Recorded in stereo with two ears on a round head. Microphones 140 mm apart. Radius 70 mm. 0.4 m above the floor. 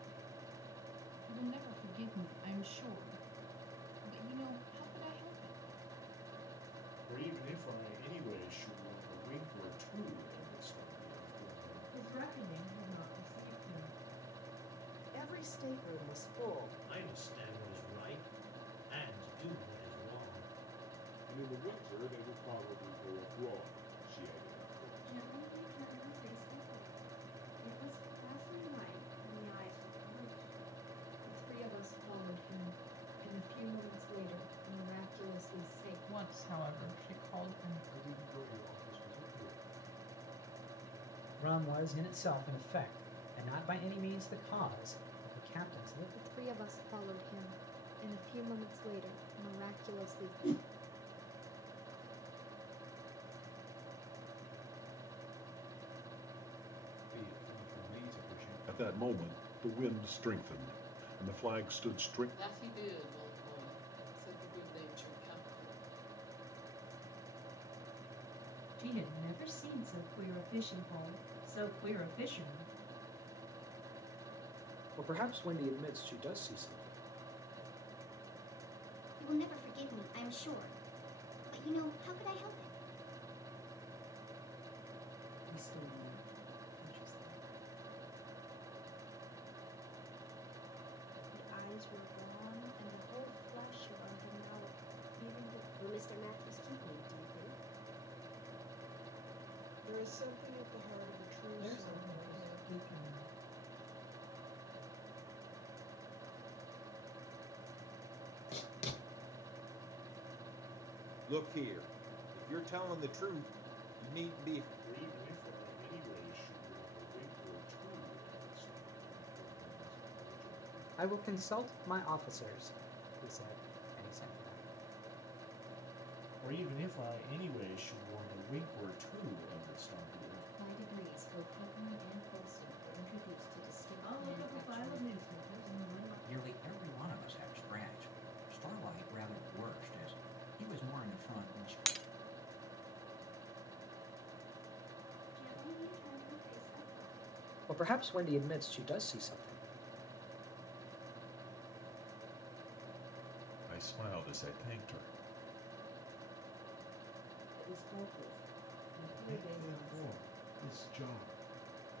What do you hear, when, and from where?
1.3 s a woman speaking: 40° right (ahead or behind), 1.3 m
7.1 s a man speaking: 65° left (ahead or behind), 3.5 m
11.9 s a woman speaking: 70° left (ahead or behind), 4 m
15.1 s a woman speaking: 25° left (ahead or behind), 1.5 m
16.9 s a man speaking: 50° left (ahead or behind), 5 m
21.3 s a man speaking: 55° left (ahead or behind), 8.5 m
25.1 s a woman speaking: 65° left (ahead or behind), 4 m
31.3 s a woman speaking: 50° left (ahead or behind), 7 m
36.1 s a woman speaking: 25° left (ahead or behind), 2.5 m
37.9 s a man speaking: 30° left (ahead or behind), 2.5 m
41.4 s a man speaking: 55° left (ahead or behind), 1.7 m
46.1 s a woman speaking: 20° right (ahead or behind), 1.0 m
50.4 s a whoosh: 30° left (ahead or behind), 6 m
57.1 s a man speaking: 55° left (ahead or behind), 7 m
58.7 s a man speaking: 15° right (ahead or behind), 1.1 m
62.4 s a woman speaking: 25° left (ahead or behind), 2.5 m
68.8 s a woman speaking: 35° left (ahead or behind), 5 m
75.0 s a man speaking: 10° right (ahead or behind), 1.3 m
79.2 s a woman speaking: 40° left (ahead or behind), 3 m
85.5 s a woman speaking: 55° left (ahead or behind), 5.5 m
91.3 s a woman speaking: 35° left (ahead or behind), 1.9 m
95.8 s a woman speaking: 25° left (ahead or behind), 1.1 m
99.9 s a woman speaking: 40° right (ahead or behind), 1.3 m
101.6 s a woman speaking: 45° left (ahead or behind), 7.5 m
108.5 s writing: 40° left (ahead or behind), 2 m
111.3 s a man speaking: 20° right (ahead or behind), 1.1 m
114.8 s a man speaking: 50° left (ahead or behind), 5 m
121.0 s a man speaking: 20° left (ahead or behind), 1.1 m
126.4 s a man speaking: 15° left (ahead or behind), 2.5 m
130.6 s a woman speaking: 40° left (ahead or behind), 7 m
134.0 s a woman speaking: 40° left (ahead or behind), 5.5 m
136.2 s a man speaking: 40° left (ahead or behind), 3 m
141.9 s breaking glass: centre (ahead or behind), 0.6 m
145.3 s a woman speaking: 40° left (ahead or behind), 3 m
147.7 s a man speaking: 5° left (ahead or behind), 1.3 m
153.7 s a man speaking: 15° left (ahead or behind), 2 m
157.6 s a woman speaking: 55° left (ahead or behind), 6.5 m
159.3 s a man speaking: 45° left (ahead or behind), 3 m